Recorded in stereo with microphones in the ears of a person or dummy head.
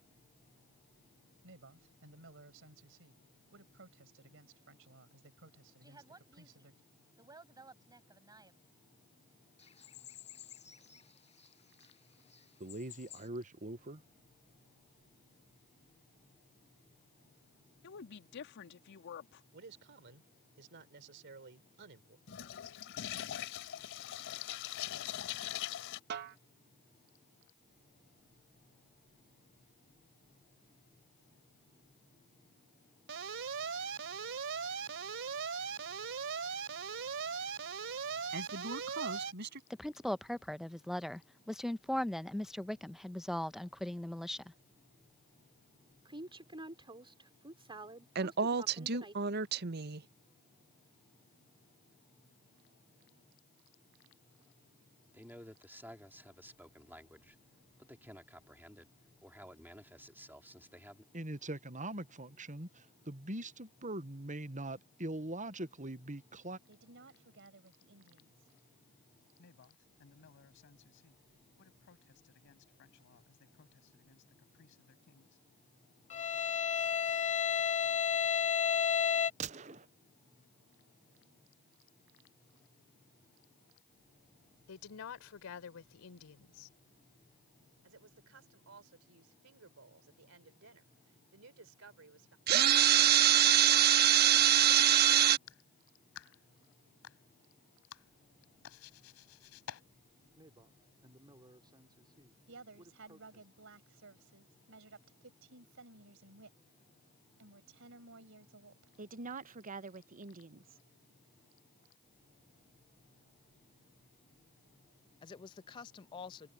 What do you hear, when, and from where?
1.4 s a man speaking: 75° right (ahead or behind)
5.8 s a woman speaking: 25° right (ahead or behind)
9.6 s a bird: 30° left (ahead or behind)
12.6 s a man speaking: 40° right (ahead or behind)
17.8 s a woman speaking: 60° left (ahead or behind)
19.5 s a man speaking: 65° right (ahead or behind)
22.3 s a toilet flushing: 65° left (ahead or behind)
26.1 s a snare drum: 55° right (ahead or behind)
33.1 s an alarm: 75° right (ahead or behind)
38.3 s a man speaking: 60° right (ahead or behind)
39.7 s a woman speaking: 5° right (ahead or behind)
46.0 s a woman speaking: 25° right (ahead or behind)
48.1 s a woman speaking: 60° right (ahead or behind)
55.1 s a man speaking: 10° right (ahead or behind)
61.1 s a man speaking: 35° right (ahead or behind)
66.7 s a woman speaking: 75° right (ahead or behind)
69.4 s a man speaking: 65° left (ahead or behind)
76.1 s a violin: 35° left (ahead or behind)
79.4 s a gunshot: 35° right (ahead or behind)
84.7 s a woman speaking: 85° left
87.8 s a woman speaking: 80° right
92.5 s a drill: 55° right (ahead or behind)
95.5 s a clap: 85° left
100.3 s a man speaking: 25° right (ahead or behind)
102.5 s a woman speaking: 75° right (ahead or behind)
109.0 s a woman speaking: 45° right (ahead or behind)
115.2 s a woman speaking: 25° left (ahead or behind)